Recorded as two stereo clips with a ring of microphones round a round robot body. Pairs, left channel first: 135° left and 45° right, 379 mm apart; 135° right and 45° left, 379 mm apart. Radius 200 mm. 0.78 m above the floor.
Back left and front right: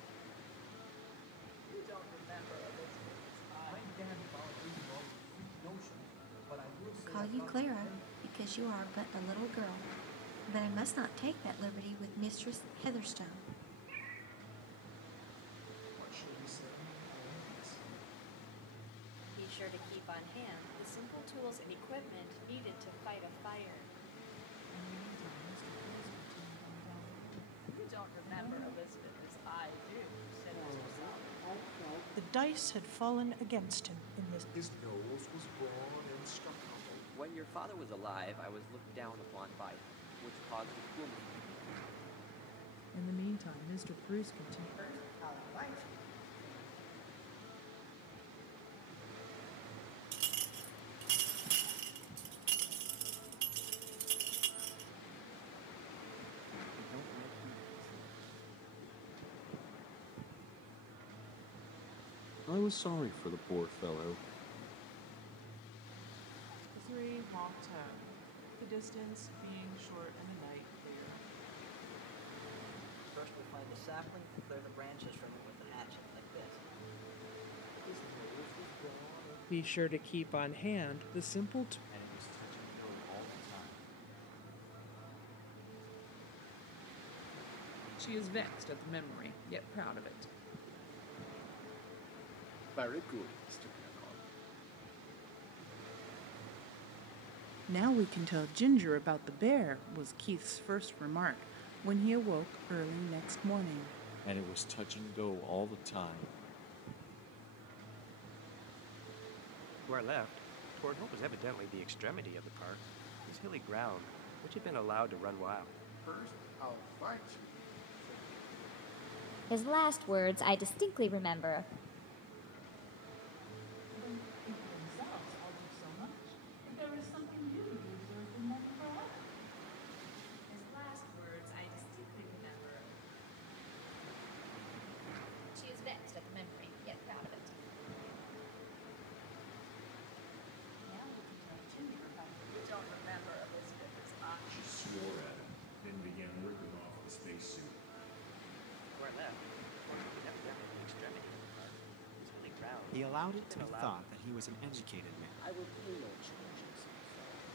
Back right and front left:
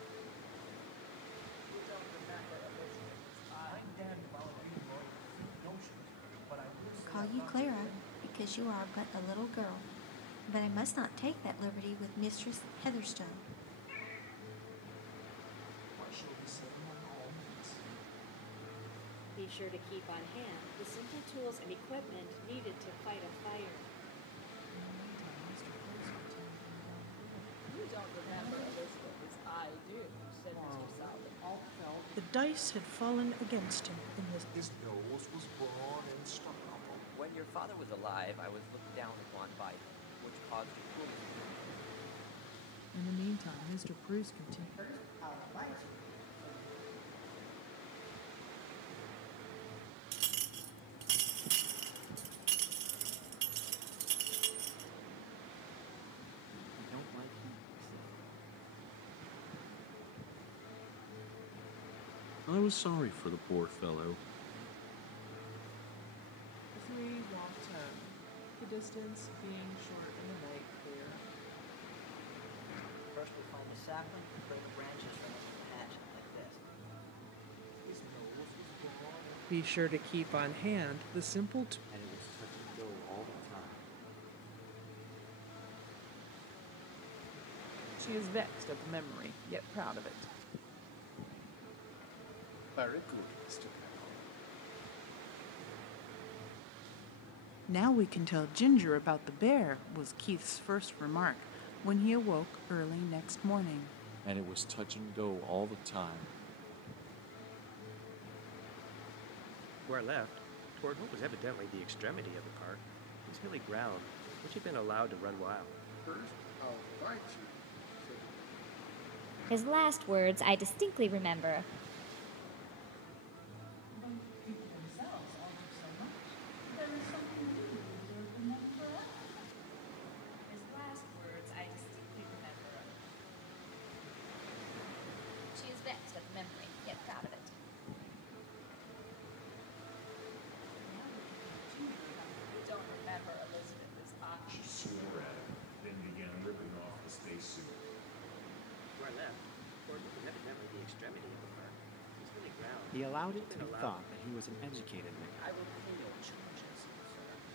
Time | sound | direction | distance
1.7 | a woman speaking | 145° right | 4 m
3.6 | a man speaking | 45° left | 2.5 m
7.0 | a woman speaking | 95° right | 1.5 m
13.8 | a cat meowing | 95° right | 8.5 m
16.0 | a woman speaking | 110° right | 5.5 m
19.4 | a woman speaking | 150° left | 2 m
24.7 | a woman speaking | 90° left | 4 m
27.7 | a woman speaking | 150° left | 1.5 m
30.5 | a woman speaking | 155° right | 2 m
32.2 | a woman speaking | 10° right | 1.0 m
34.5 | a man speaking | 80° left | 2.5 m
37.1 | a man speaking | 135° right | 1.2 m
42.9 | a woman speaking | 175° right | 0.7 m
44.8 | a man speaking | 145° left | 6.5 m
50.1 | a clink | straight ahead | 0.9 m
56.8 | a man speaking | 10° left | 1.1 m
62.5 | a man speaking | 150° right | 0.6 m
66.8 | a woman speaking | 75° right | 1.8 m
73.2 | a man speaking | 95° right | 3 m
77.9 | a man speaking | 80° left | 3 m
79.5 | a woman speaking | 85° left | 0.5 m
81.9 | a man speaking | 140° left | 3 m
88.0 | a woman speaking | 120° left | 0.9 m
92.8 | a man speaking | 140° right | 1.4 m
97.7 | a woman speaking | 95° right | 0.5 m
104.2 | a man speaking | 95° left | 0.6 m
109.9 | a man speaking | 10° right | 0.7 m
116.1 | a man speaking | 165° left | 2 m
119.5 | a woman speaking | 80° left | 0.6 m
123.9 | a woman speaking | 95° right | 5 m
130.5 | a woman speaking | 165° right | 5.5 m
135.6 | a woman speaking | 115° right | 3.5 m
140.8 | a woman speaking | 155° left | 6.5 m
142.5 | a woman speaking | 100° right | 4.5 m
144.5 | a man speaking | 150° right | 9.5 m
149.0 | a man speaking | 15° right | 1.4 m
152.9 | a man speaking | 50° right | 0.7 m
155.4 | a man speaking | 60° left | 2.5 m